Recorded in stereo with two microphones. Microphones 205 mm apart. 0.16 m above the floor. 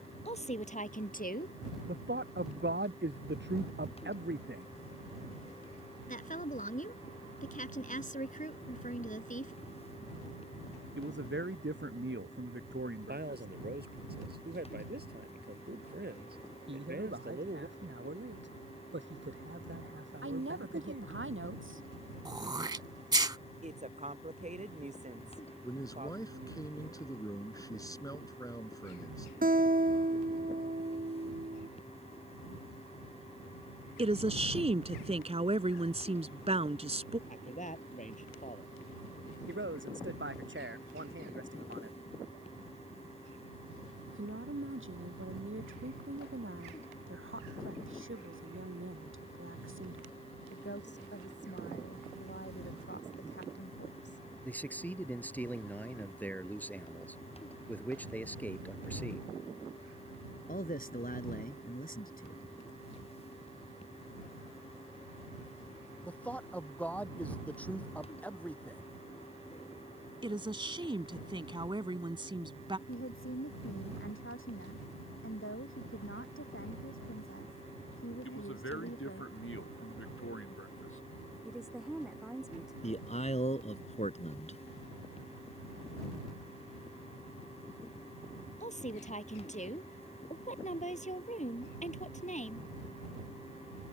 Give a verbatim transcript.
I'll see what I can do. The thought of God is the truth of everything. That fellow belong you? The captain asked the recruit, referring to the thief. It was a very different meal from the Victorian breakfast. Miles and the Rose Princess, who had by this time become good friends, advanced a little half an hour late. But he could have that half hour. I never could hit high notes. It's a complicated nuisance. When his wife came into the room, she smelt round for an instant. It is a shame to think how everyone seems bound to spoil. After that, rain should follow. He rose and stood by her chair, one hand resting upon it. Do not imagine what a mere twinkling of an eye, their hot blood shivers a young man to black cinder. The ghost of a smile glided across the captain's lips. They succeeded in stealing nine of their loose animals, with which they escaped unperceived. All this the lad lay and listened to. The thought of God is the truth of everything. It is a shame to think how everyone seems back. He had seen the queen and Tatina, and though he could not defend his princess, he refused to leave her. It was a very different meal from the Victorian breakfast. It is the hand that binds me to the Isle of Portland. I'll see what I can do. What number is your room, and what name?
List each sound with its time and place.
0.2 s a woman speaking: 30° left (ahead or behind); by 1.6 s 50° left (ahead or behind)
1.9 s a man speaking: 60° right (ahead or behind)
6.1 s a woman speaking: 40° left (ahead or behind)
11.0 s a man speaking: 65° right (ahead or behind)
13.1 s a man speaking: 50° right (ahead or behind)
16.7 s a man speaking: 65° right (ahead or behind)
20.2 s a woman speaking: 75° right (ahead or behind)
22.2 s throat clearing: 20° right (ahead or behind)
23.6 s a woman speaking: 35° right (ahead or behind)
25.6 s a man speaking: 20° left (ahead or behind)
29.4 s a guitar: 45° right (ahead or behind)
34.0 s a woman speaking: 30° right (ahead or behind)
37.3 s a man speaking: 40° left (ahead or behind)
39.5 s a man speaking: 70° right (ahead or behind)
44.1 s a woman speaking: 75° right (ahead or behind)
50.5 s a woman speaking: 60° left (ahead or behind)
54.5 s a man speaking: 10° left (ahead or behind)
60.5 s a man speaking: 45° left (ahead or behind)
66.0 s a man speaking: 5° left (ahead or behind)
70.2 s a woman speaking: 25° right (ahead or behind)
72.9 s a woman speaking: 80° left
78.2 s a man speaking: 85° left
81.5 s a woman speaking: 5° right (ahead or behind)
82.8 s a man speaking: 35° left (ahead or behind)
88.6 s a woman speaking: 35° left (ahead or behind)